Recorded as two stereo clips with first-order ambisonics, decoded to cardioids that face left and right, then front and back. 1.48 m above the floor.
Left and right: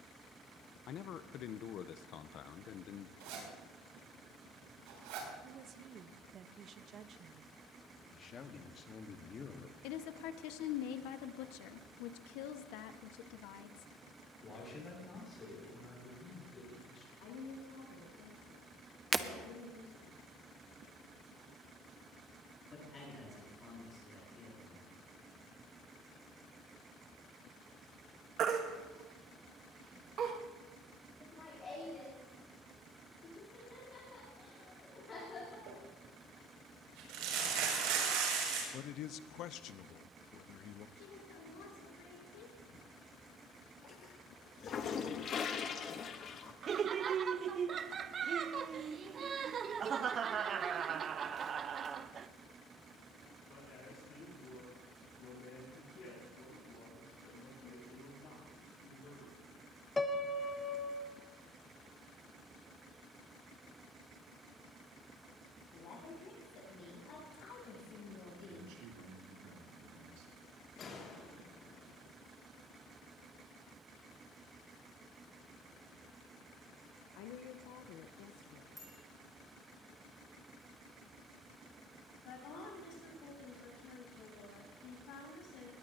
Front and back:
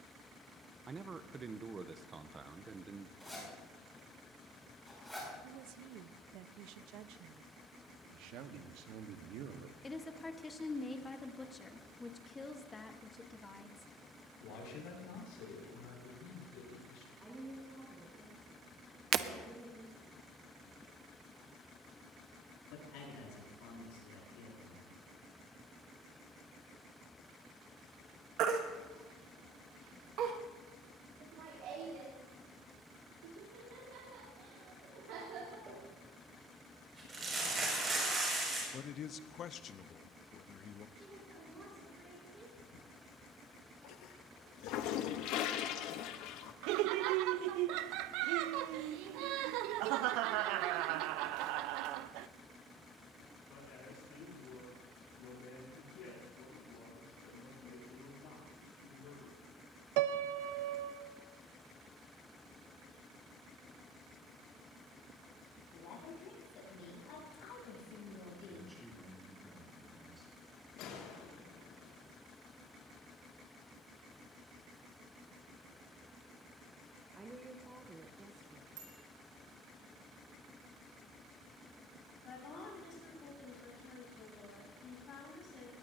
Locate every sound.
0.9 s a man speaking: 115° left, 0.5 m
3.2 s a zipper: 90° right, 5.5 m
5.4 s a woman speaking: 150° right, 0.7 m
8.1 s a man speaking: 150° left, 1.1 m
9.8 s a woman speaking: 75° left, 1.1 m
14.4 s a man speaking: 25° left, 5 m
17.2 s a woman speaking: 100° left, 2 m
19.1 s breaking glass: 155° right, 0.7 m
22.7 s a man speaking: 20° left, 8.5 m
28.4 s a baby crying: 140° right, 1.6 m
31.2 s laughter: 155° left, 3 m
35.7 s crumpling: 110° right, 5.5 m
38.7 s a man speaking: 55° left, 0.6 m
41.0 s a woman speaking: 105° left, 4.5 m
42.6 s a toilet flushing: 30° left, 0.9 m
46.6 s laughter: 155° right, 0.5 m
53.5 s a man speaking: 45° left, 8.5 m
60.0 s a piano: 170° left, 0.8 m
65.7 s a woman speaking: 40° left, 8.5 m
68.5 s a man speaking: 95° right, 2.5 m
70.8 s a gunshot: 30° left, 2.0 m
77.2 s a woman speaking: 105° left, 0.7 m
78.8 s a bicycle bell: straight behind, 5 m
82.2 s a woman speaking: 55° left, 8.5 m